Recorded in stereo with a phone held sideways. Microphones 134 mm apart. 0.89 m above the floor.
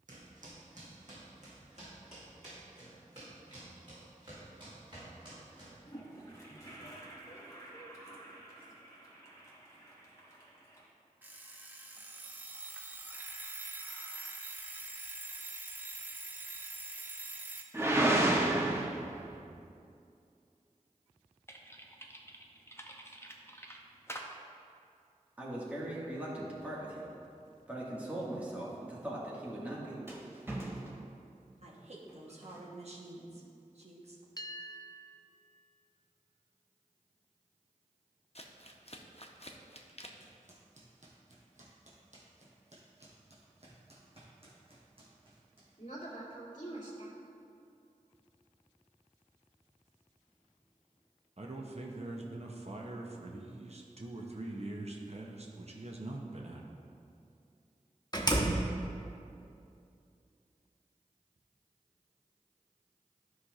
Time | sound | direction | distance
0.1 | footsteps | 70° right (ahead or behind) | 2.5 m
5.9 | a toilet flushing | 25° left (ahead or behind) | 1.6 m
11.2 | an alarm clock | 10° right (ahead or behind) | 0.6 m
17.7 | a whoosh | 20° right (ahead or behind) | 0.8 m
21.5 | typing on a keyboard | 20° left (ahead or behind) | 0.6 m
25.4 | a man speaking | 10° right (ahead or behind) | 1.8 m
30.1 | a rattle | 15° right (ahead or behind) | 1.1 m
31.6 | a woman speaking | 50° right (ahead or behind) | 1.2 m
34.4 | a bell | 30° left (ahead or behind) | 0.6 m
38.4 | crumpling | 50° left (ahead or behind) | 0.6 m
40.2 | footsteps | 60° right (ahead or behind) | 1.8 m
45.8 | a woman speaking | 60° left (ahead or behind) | 2.5 m
51.4 | a man speaking | 50° right (ahead or behind) | 0.8 m
58.1 | a door slam | 30° left (ahead or behind) | 0.8 m